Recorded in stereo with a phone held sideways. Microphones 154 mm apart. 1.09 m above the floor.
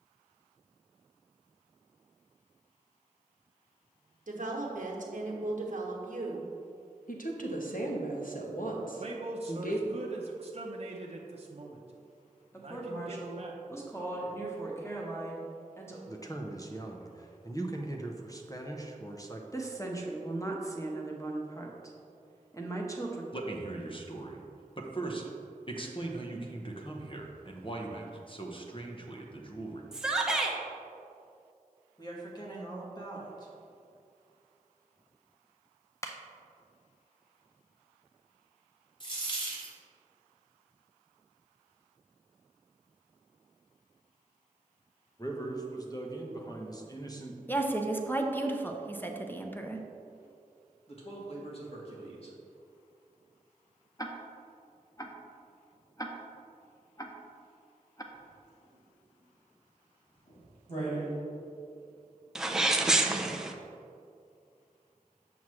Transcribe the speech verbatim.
Develop it and it will develop you. He took to the sandbaths at once. Rainbows are as good as exterminated at this moment. A court-martial was called near Fort Caroline, and to the term is young, and you can enter for Spanish or psych. This century will not see another Bonaparte, and my children. Let me hear your story, but first, explain how you came to come here and why you acted so strangely at the jewelry. Stop it! We are forgetting all about it. Rivers was dug in behind this innocent... Yes, it is quite beautiful, he said to the emperor. The twelve labors of Hercules. Right.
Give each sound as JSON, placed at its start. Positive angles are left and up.
{"t": 4.3, "sound": "a woman speaking", "side_deg": -60, "distance_m": 1.1}
{"t": 7.1, "sound": "a woman speaking", "side_deg": 70, "distance_m": 0.9}
{"t": 8.8, "sound": "a man speaking", "side_deg": -45, "distance_m": 0.7}
{"t": 12.5, "sound": "a woman speaking", "side_deg": 20, "distance_m": 1.0}
{"t": 16.1, "sound": "a man speaking", "side_deg": 25, "distance_m": 0.6}
{"t": 19.5, "sound": "a woman speaking", "side_deg": 25, "distance_m": 0.9}
{"t": 23.3, "sound": "a man speaking", "side_deg": 40, "distance_m": 0.8}
{"t": 29.9, "sound": "a shout", "side_deg": -5, "distance_m": 0.8}
{"t": 32.0, "sound": "a woman speaking", "side_deg": 30, "distance_m": 1.4}
{"t": 36.0, "sound": "a clap", "side_deg": 20, "distance_m": 0.5}
{"t": 39.0, "sound": "a dropped coin", "side_deg": 35, "distance_m": 1.7}
{"t": 45.2, "sound": "a man speaking", "side_deg": 25, "distance_m": 0.8}
{"t": 47.5, "sound": "a woman speaking", "side_deg": 15, "distance_m": 0.6}
{"t": 50.9, "sound": "a man speaking", "side_deg": 45, "distance_m": 1.4}
{"t": 54.0, "sound": "ticking", "side_deg": 25, "distance_m": 0.6}
{"t": 58.1, "sound": "writing", "side_deg": 55, "distance_m": 2.5}
{"t": 62.4, "sound": "a sneeze", "side_deg": -5, "distance_m": 0.5}